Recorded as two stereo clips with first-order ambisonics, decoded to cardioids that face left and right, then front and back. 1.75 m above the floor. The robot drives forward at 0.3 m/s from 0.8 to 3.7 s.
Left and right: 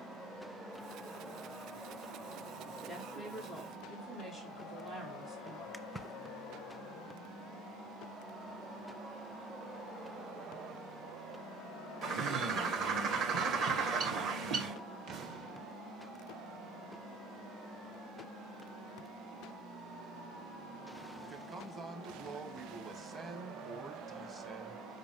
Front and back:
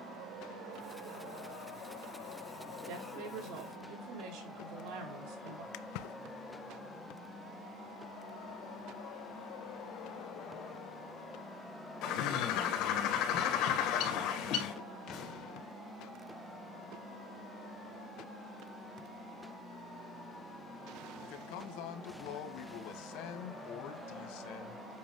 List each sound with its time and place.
2.9 s a woman speaking: 165° right, 4 m
5.7 s a splash: 5° right, 0.6 m
12.0 s a bird: 40° right, 1.8 m
15.1 s an explosion: 45° right, 1.2 m
21.2 s a man speaking: 20° right, 1.5 m